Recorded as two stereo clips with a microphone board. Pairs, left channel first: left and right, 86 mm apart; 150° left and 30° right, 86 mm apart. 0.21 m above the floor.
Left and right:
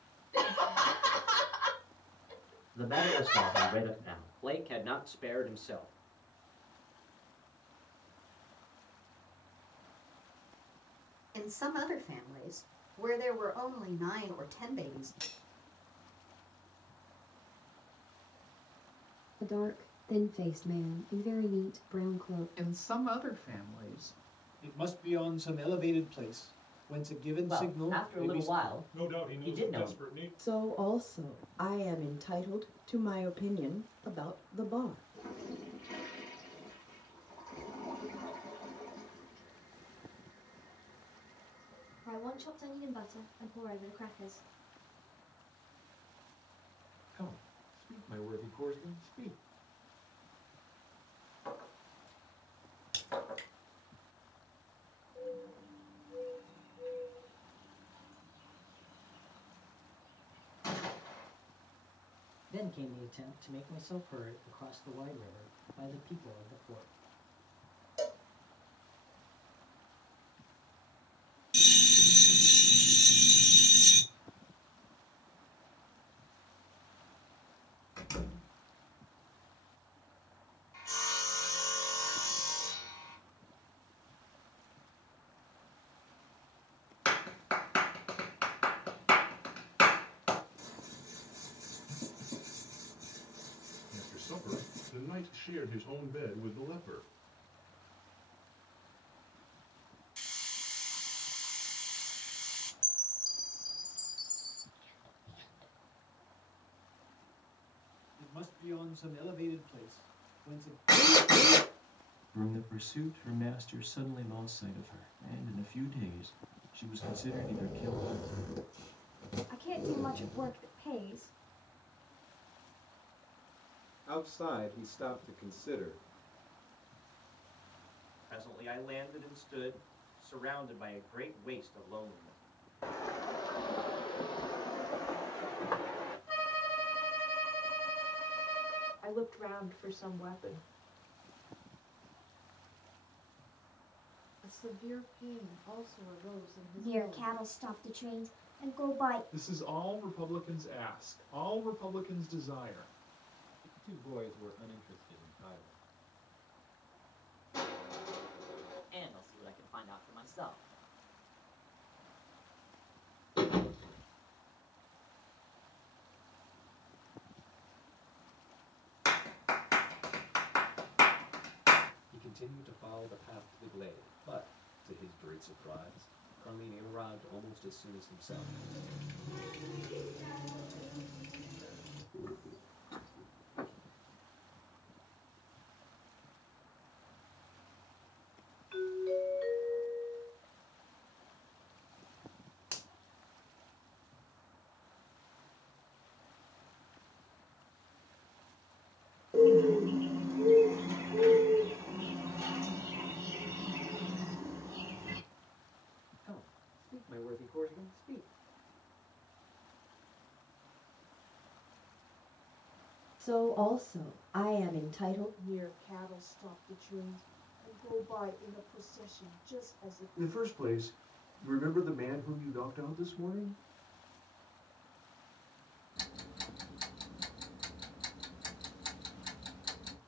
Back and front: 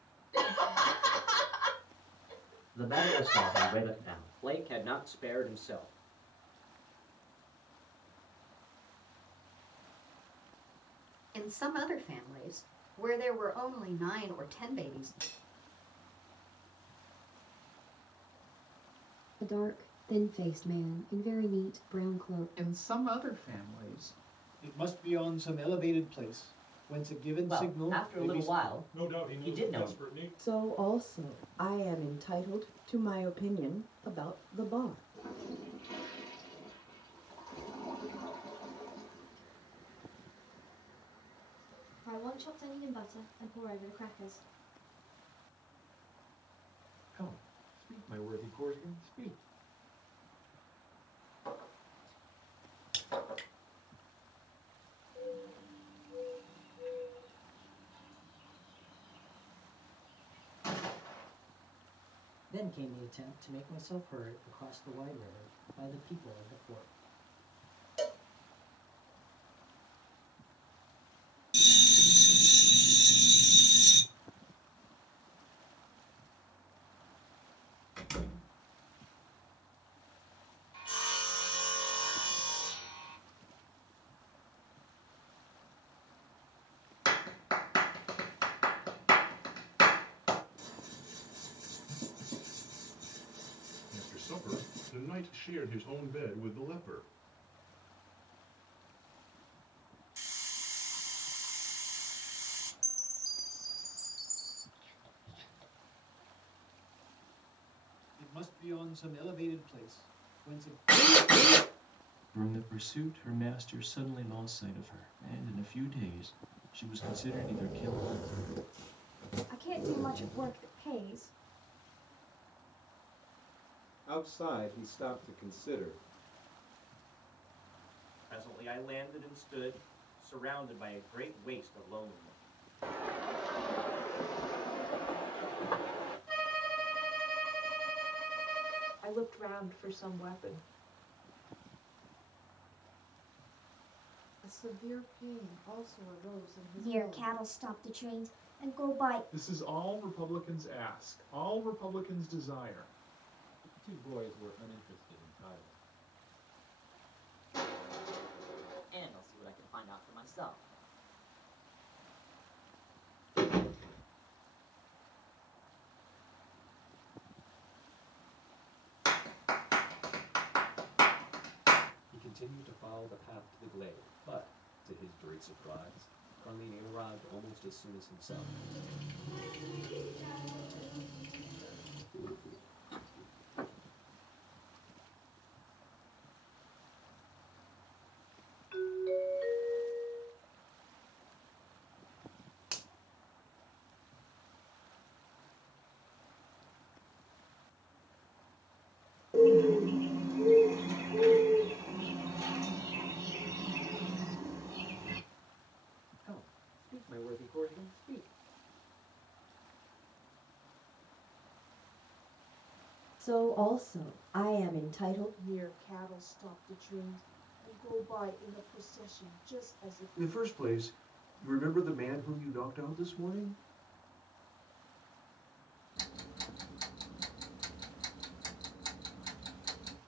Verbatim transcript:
The battle was fought on Weymouth Down. Blake had not spared himself. In some other families, where there were only nine or ten babies, a dark, thin-faced man in very neat brown cloak. In some other families, it must be on some elevated place, whence a given well, signal. After a little while, no doubt he, he did know. So also, I am entitled to my opinion about the bar. Fry one chopped onion in butter and pour over the crackers. Come, speak, my worthy Corsgan, speak. Then came the attempt to make myself heard across the wide river by the people of the fort. The knight shared his own bed with the leper. It must be on some elevated place, whence it... During the pursuit, her master suddenly lost sight of her, and in a few days, she was considered either killed. I can't do much work that pays. Outside, he stopped to consider. Presently, I landed and stood, surrounded by a great waste of loneliness. I looked round for some weapon. A severe pain also arose in his Here, bone. Cattle stop the trains and go by. This is all Republicans ask, all Republicans desire. The two boys were uninterested in titles. And I'll see what I can find out for myself. He continued to follow the path to the glade, but, to his great surprise, Carlini arrived almost as soon as himself. My worthy Corsgan, speak. So also, I am entitled. Here, cattle stop the trains and go by in a procession, just as if. In the first place, you remember the man whom you knocked out this morning?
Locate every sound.
0.3 s laughter: 130° left, 1.2 m
2.8 s a man speaking: 125° left, 2.5 m
4.4 s a man speaking: 160° left, 1.4 m
11.3 s a woman speaking: 90° right, 1.1 m
15.2 s cutlery clinking: 160° left, 0.5 m
19.4 s a woman speaking: 130° left, 2.0 m
22.6 s a woman speaking: 15° left, 1.1 m
24.6 s a man speaking: 165° right, 1.0 m
27.5 s a man speaking: 130° right, 1.4 m
28.9 s a man speaking: 140° left, 2.5 m
30.4 s a woman speaking: 130° left, 2 m
35.1 s a toilet flushing: 125° left, 2.5 m
42.0 s a woman speaking: 125° left, 2.5 m
47.1 s a man speaking: 10° left, 1.1 m
51.5 s a clink: 160° left, 1.5 m
52.9 s a crack: 90° right, 1.5 m
55.1 s a bird: 110° right, 1.3 m
60.6 s a gunshot: 120° left, 2.5 m
62.5 s a man speaking: 35° right, 1.3 m
68.0 s a cowbell: 120° right, 0.8 m
71.5 s a bell: 5° left, 0.7 m
78.0 s a door slam: 65° left, 1.1 m
80.7 s sawing: 145° left, 1.5 m
87.0 s a clap: 155° left, 2 m
90.6 s scissors: 50° right, 0.9 m
93.9 s a man speaking: 100° left, 1.6 m
100.2 s a hiss: 15° left, 0.6 m
102.8 s a chime: 120° right, 0.7 m
104.8 s whispering: 45° left, 1.6 m
108.2 s a man speaking: 60° left, 1.1 m
110.9 s a drill: 85° left, 1.3 m
112.3 s a man speaking: 60° left, 1.1 m
117.0 s a zipper: 110° left, 1.8 m
119.5 s a woman speaking: 135° left, 1.2 m
124.1 s a man speaking: 150° left, 2.5 m
128.3 s a man speaking: 160° left, 1.4 m
132.8 s footsteps: 30° left, 0.8 m; by 136.2 s 150° left, 1.5 m
136.3 s a violin: 65° left, 1.5 m
139.0 s a woman speaking: 125° left, 1.9 m
144.4 s a woman speaking: 150° left, 1.2 m
146.8 s a woman speaking: 35° left, 1.2 m
149.3 s a man speaking: 125° left, 1.7 m
153.8 s a man speaking: 145° left, 2 m
157.5 s crushing: 125° left, 1.4 m
158.9 s a man speaking: 135° left, 1.5 m
163.4 s a thud: 105° left, 1.1 m
169.1 s a clap: 130° left, 1.5 m
172.1 s a man speaking: 150° left, 2.0 m
178.3 s a running tap: 140° left, 1.9 m
182.1 s footsteps: 160° left, 0.5 m; by 184.2 s 120° left, 1.8 m
188.7 s a doorbell: 160° left, 1.6 m
192.7 s a finger snap: 90° right, 1.1 m
199.3 s a bird: 55° right, 0.6 m
206.2 s a man speaking: 135° left, 1.5 m
213.2 s a woman speaking: 165° left, 1.4 m
215.4 s a woman speaking: 130° left, 1.4 m
220.2 s a man speaking: 100° right, 1.1 m
226.0 s ticking: 115° left, 2 m